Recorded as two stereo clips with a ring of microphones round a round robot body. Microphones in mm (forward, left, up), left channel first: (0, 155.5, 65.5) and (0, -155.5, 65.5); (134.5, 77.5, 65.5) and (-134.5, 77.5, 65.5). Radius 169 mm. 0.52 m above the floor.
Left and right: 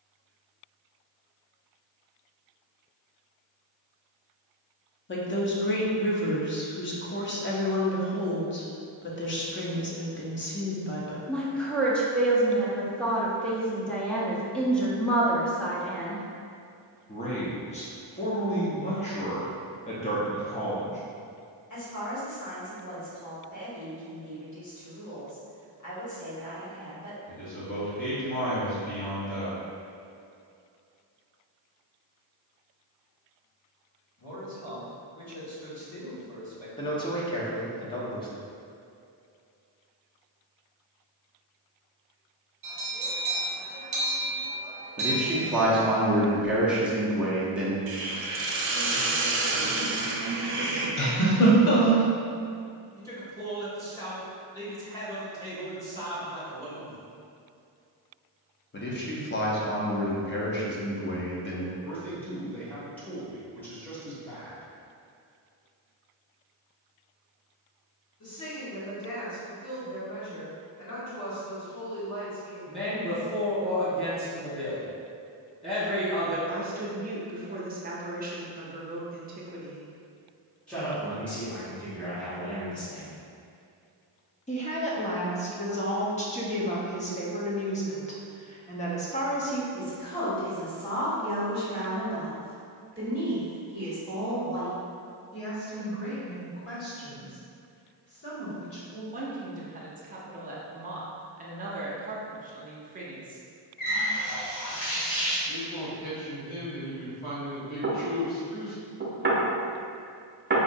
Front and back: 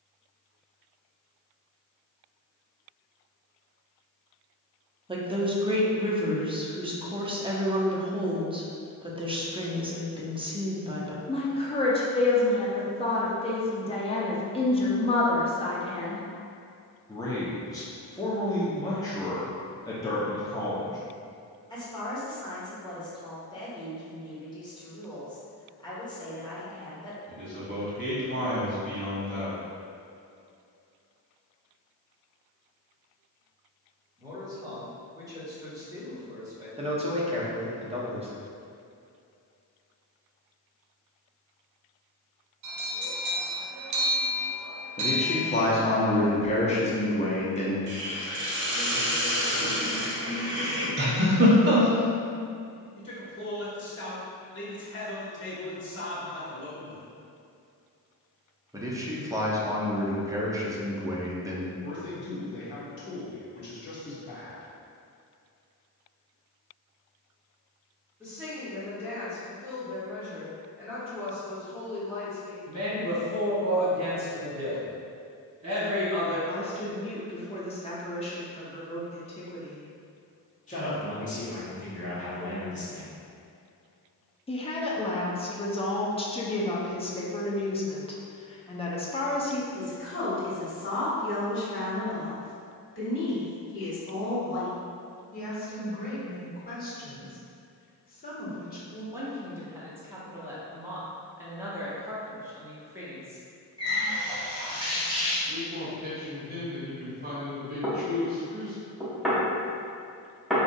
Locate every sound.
5.1 s a woman speaking: 115° left, 0.8 m
11.3 s a woman speaking: 10° left, 0.7 m
17.1 s a man speaking: 60° left, 0.8 m
21.7 s a woman speaking: 75° left, 1.6 m
27.3 s a man speaking: 145° left, 1.9 m
34.2 s a man speaking: 105° left, 1.5 m
36.8 s a man speaking: 145° left, 0.8 m
42.6 s a bell: 160° right, 0.6 m
45.0 s a man speaking: 5° right, 0.8 m
47.9 s a hiss: 135° right, 0.6 m
51.0 s a giggle: 130° left, 0.8 m
53.0 s a man speaking: 15° left, 1.4 m
58.7 s a man speaking: 110° left, 0.8 m
61.8 s a man speaking: 10° left, 1.4 m
68.2 s a woman speaking: 100° left, 1.7 m
72.7 s a man speaking: 160° left, 1.3 m
76.5 s a woman speaking: 50° right, 0.8 m
80.7 s a man speaking: 10° left, 1.1 m
84.5 s a woman speaking: 45° left, 0.8 m
89.7 s a woman speaking: 20° left, 1.8 m
95.3 s a woman speaking: 55° left, 1.6 m
99.1 s a woman speaking: 110° right, 0.7 m
103.8 s a running tap: 105° left, 1.5 m
105.5 s a man speaking: 140° left, 1.6 m
107.8 s knocking: 90° right, 0.9 m